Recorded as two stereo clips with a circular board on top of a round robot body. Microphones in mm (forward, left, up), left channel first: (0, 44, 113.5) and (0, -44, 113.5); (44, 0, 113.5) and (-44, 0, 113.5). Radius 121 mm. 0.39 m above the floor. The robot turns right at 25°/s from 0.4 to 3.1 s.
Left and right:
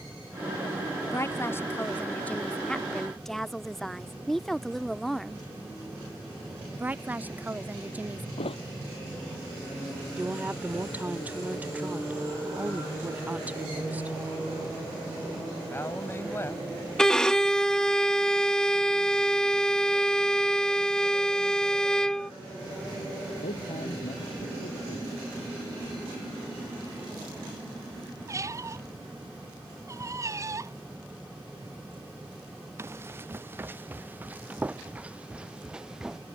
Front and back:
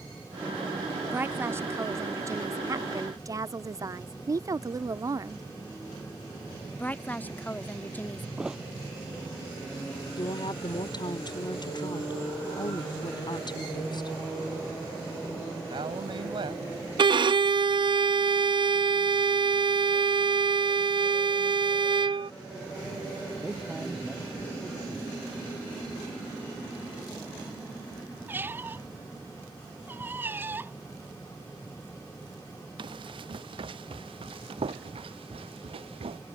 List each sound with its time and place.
1.0 s a woman speaking: 125° left; by 5.5 s 175° left
6.7 s a woman speaking: 45° right
8.4 s a thud: 95° left
10.2 s a woman speaking: 20° right
15.7 s a woman speaking: 155° left
17.0 s a violin: 170° left
23.4 s a man speaking: 95° left
28.3 s a squeak: 125° right
32.8 s running footsteps: 150° right; by 36.2 s 175° right